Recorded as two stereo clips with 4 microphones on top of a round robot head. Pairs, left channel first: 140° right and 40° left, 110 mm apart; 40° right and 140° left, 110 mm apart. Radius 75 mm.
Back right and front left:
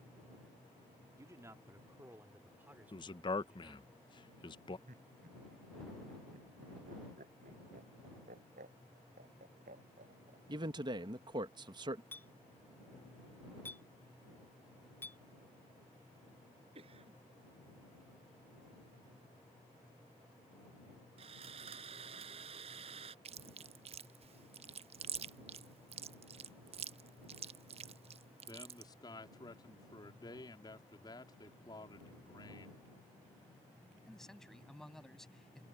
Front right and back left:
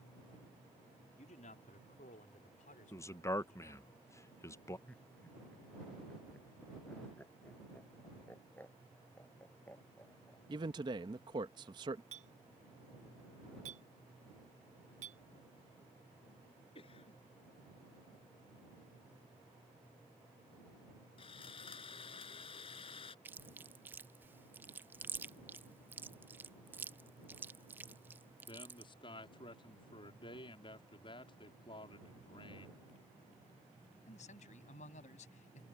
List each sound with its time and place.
1.2 s a man speaking: 25° right; by 3.8 s 40° right
2.9 s a man speaking: 100° right
4.9 s laughter: 35° left
10.5 s a man speaking: 90° left
12.1 s a clink: 150° left
16.8 s a cough: straight ahead
21.2 s sawing: straight ahead
23.2 s chewing: 65° left
28.5 s a man speaking: 85° right
34.1 s a man speaking: 55° right